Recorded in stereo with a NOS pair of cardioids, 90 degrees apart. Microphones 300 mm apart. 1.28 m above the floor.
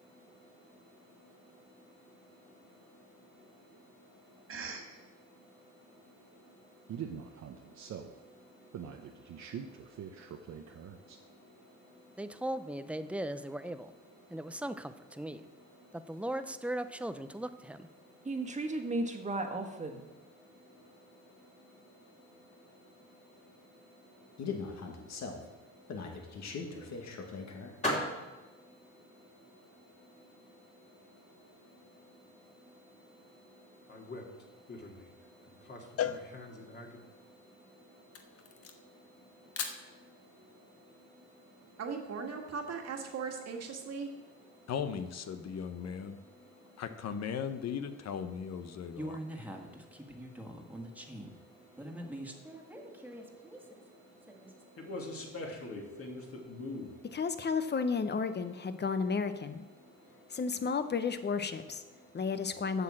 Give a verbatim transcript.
He did not hunt himself, but neither did he shoot or fish or play cards. They told me they did as they were able, and it was some comfort to me that the Lord stirred up children to look to him. He entreated me to write often. He did not hunt himself, but neither did he shoot or fish or play cards. I wept bitterly and clasped my hands in agony. Are we poor now, Papa? Asked Horace anxiously. Tell me, said the young man. I command thee to tell me, O Zagar. You are in the habit of keeping your dog on the chain. Let him at least... There are very curious places, said Missus It was especially things that moved. Because California and Oregon had gone American, some small British warships lay at Esquimalt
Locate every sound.
4.5 s a cough: 45° right, 2 m
6.9 s a man speaking: 65° right, 0.8 m
12.2 s a man speaking: 5° right, 0.5 m
18.2 s a woman speaking: 25° right, 1.5 m
24.4 s a man speaking: 65° left, 2.0 m
27.8 s a door slam: 25° left, 2.5 m
33.9 s a man speaking: 35° left, 2.5 m
36.0 s a cowbell: 50° left, 0.6 m
38.1 s a camera shutter: 55° left, 1.2 m
41.8 s a woman speaking: 55° right, 1.9 m
44.7 s a man speaking: 60° left, 0.8 m
49.0 s a man speaking: 5° right, 1.8 m
52.4 s a woman speaking: 5° right, 2.5 m
54.8 s a man speaking: 50° left, 3 m
57.0 s a woman speaking: 35° left, 0.9 m